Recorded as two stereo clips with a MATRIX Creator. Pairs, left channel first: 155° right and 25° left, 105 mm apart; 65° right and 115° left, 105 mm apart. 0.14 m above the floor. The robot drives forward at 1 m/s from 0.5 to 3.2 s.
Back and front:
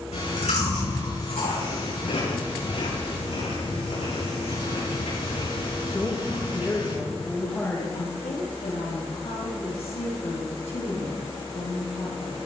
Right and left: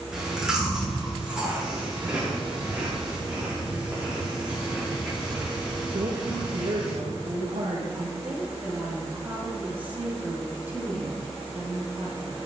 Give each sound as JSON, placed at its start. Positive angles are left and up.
{"t": 0.1, "sound": "chewing", "azimuth_deg": -165, "distance_m": 5.5}
{"t": 5.9, "sound": "a woman speaking", "azimuth_deg": 130, "distance_m": 3.0}
{"t": 7.9, "sound": "a woman speaking", "azimuth_deg": -175, "distance_m": 5.0}